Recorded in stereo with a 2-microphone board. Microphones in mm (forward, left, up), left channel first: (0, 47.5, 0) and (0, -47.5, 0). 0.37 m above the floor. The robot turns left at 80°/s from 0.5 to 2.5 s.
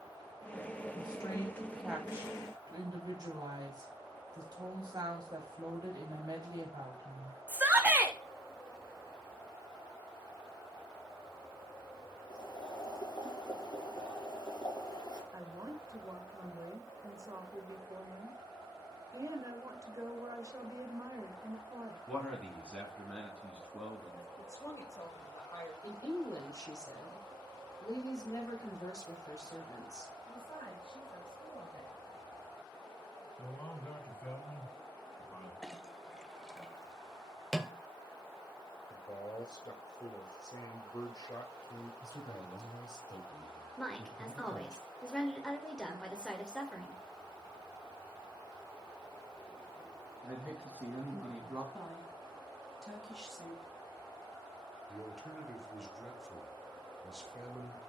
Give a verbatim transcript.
He strained to catch, to individualize the tone sounds that floated in a medley about him. Stop it! I want to walk humbly and softly before him, and I want to go where I shall be admired and applauded. What are these after Matthews twelve? It swung itself into the higher. In England, she said, ladies never converse with their servants. Besides, she's at school all day. So long, Doctor Feldman. The ball struck full of sand, bird-shot fruit. Mike, as always, was rendered utterly dumb by the sight of suffering. I'd hate to see anybody drop by. Turkish soup. The alternative was dreadful, as famine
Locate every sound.
0.9 s a woman speaking: 70° left, 2.5 m; by 7.4 s 55° right, 2.5 m
7.5 s a shout: 20° right (ahead or behind), 0.9 m
12.3 s boiling: 45° left (ahead or behind), 1.8 m
15.3 s a woman speaking: 35° right (ahead or behind), 1.0 m
22.1 s a man speaking: 15° left (ahead or behind), 3 m
24.4 s a woman speaking: 35° left (ahead or behind), 1.2 m
25.8 s a woman speaking: 40° left (ahead or behind), 1.9 m
30.3 s a woman speaking: 65° left (ahead or behind), 3 m
33.4 s a man speaking: 25° left (ahead or behind), 3.5 m
35.6 s a clink: centre (ahead or behind), 0.5 m
38.9 s a man speaking: 45° left (ahead or behind), 1.4 m
42.0 s a man speaking: 50° left (ahead or behind), 2.5 m
43.8 s a woman speaking: 10° left (ahead or behind), 1.5 m
50.2 s a man speaking: 10° right (ahead or behind), 3.5 m
51.7 s a woman speaking: 5° left (ahead or behind), 3 m
54.9 s a man speaking: centre (ahead or behind), 1.5 m